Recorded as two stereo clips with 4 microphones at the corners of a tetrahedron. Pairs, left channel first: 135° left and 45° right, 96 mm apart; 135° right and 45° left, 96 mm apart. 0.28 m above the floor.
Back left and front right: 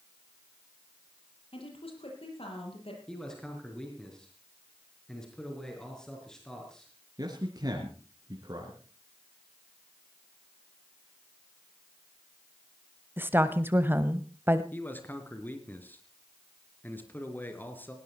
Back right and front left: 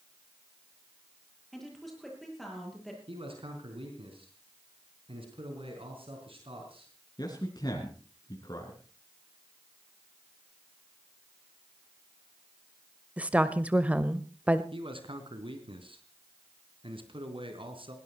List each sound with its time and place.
1.5 s a woman speaking: 135° left, 8 m
3.1 s a man speaking: 50° left, 4.5 m
7.2 s a man speaking: 90° right, 3.5 m
13.2 s a woman speaking: 15° right, 0.9 m
14.7 s a man speaking: 65° left, 3 m